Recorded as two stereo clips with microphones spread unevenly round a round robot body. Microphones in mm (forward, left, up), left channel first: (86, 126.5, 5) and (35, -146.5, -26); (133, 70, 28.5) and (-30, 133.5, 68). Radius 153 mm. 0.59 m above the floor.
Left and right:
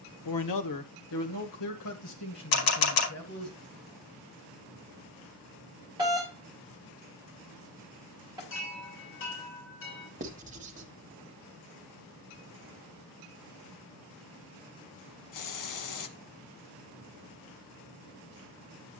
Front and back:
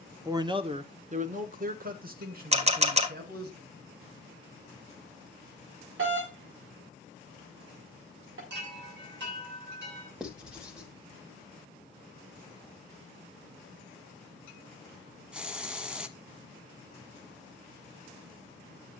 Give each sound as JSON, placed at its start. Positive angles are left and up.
{"t": 0.2, "sound": "a man speaking", "azimuth_deg": 80, "distance_m": 1.2}
{"t": 2.5, "sound": "a camera shutter", "azimuth_deg": 100, "distance_m": 2.0}
{"t": 6.0, "sound": "a doorbell", "azimuth_deg": -175, "distance_m": 3.5}
{"t": 8.5, "sound": "a chime", "azimuth_deg": 135, "distance_m": 4.0}
{"t": 10.2, "sound": "writing", "azimuth_deg": -100, "distance_m": 1.4}
{"t": 15.3, "sound": "a hiss", "azimuth_deg": 75, "distance_m": 1.2}